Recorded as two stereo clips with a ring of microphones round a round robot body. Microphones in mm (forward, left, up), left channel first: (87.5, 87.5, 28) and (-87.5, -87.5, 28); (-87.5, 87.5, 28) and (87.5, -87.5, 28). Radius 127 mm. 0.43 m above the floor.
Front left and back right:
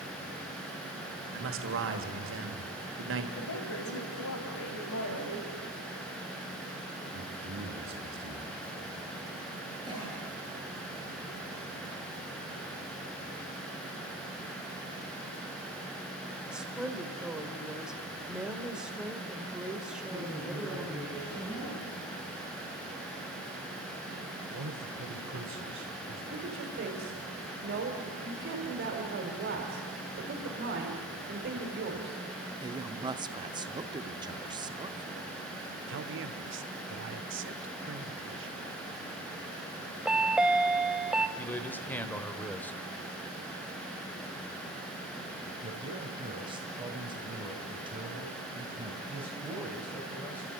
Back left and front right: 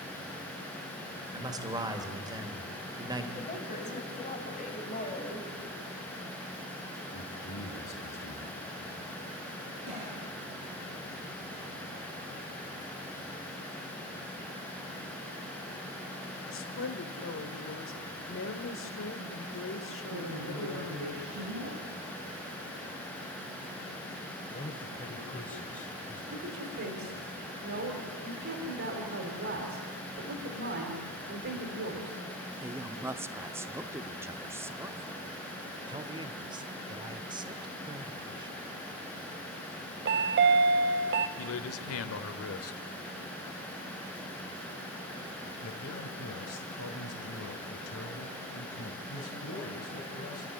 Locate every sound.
1.3 s a man speaking: 115° right, 2 m
3.4 s a woman speaking: 75° left, 3 m
7.1 s a man speaking: 175° left, 4.5 m
9.9 s a cough: 35° right, 8 m
16.5 s a woman speaking: 140° left, 1.8 m
20.1 s a woman speaking: 45° right, 8.5 m
24.5 s a man speaking: 170° right, 1.8 m
26.3 s a woman speaking: 85° right, 2.5 m
32.6 s a woman speaking: 105° right, 0.7 m
35.9 s a man speaking: 115° right, 1.1 m
40.0 s a chime: 50° right, 0.9 m
41.4 s a man speaking: 125° left, 1.3 m
45.6 s a man speaking: 155° left, 2 m
49.1 s a man speaking: 130° left, 3.5 m